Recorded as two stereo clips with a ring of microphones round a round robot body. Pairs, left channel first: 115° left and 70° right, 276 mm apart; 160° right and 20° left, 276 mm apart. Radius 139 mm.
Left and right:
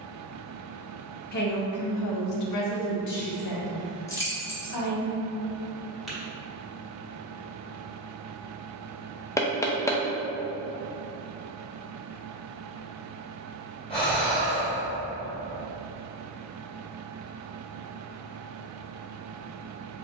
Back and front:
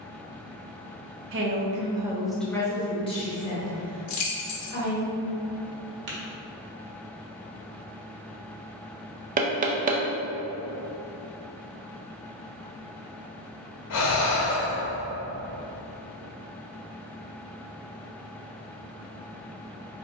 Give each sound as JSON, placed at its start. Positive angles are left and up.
{"t": 1.3, "sound": "a woman speaking", "azimuth_deg": 60, "distance_m": 0.7}
{"t": 4.1, "sound": "keys jangling", "azimuth_deg": -170, "distance_m": 0.8}
{"t": 6.1, "sound": "tapping", "azimuth_deg": 20, "distance_m": 1.3}
{"t": 9.4, "sound": "knocking", "azimuth_deg": 40, "distance_m": 0.5}
{"t": 13.9, "sound": "breathing", "azimuth_deg": -175, "distance_m": 1.4}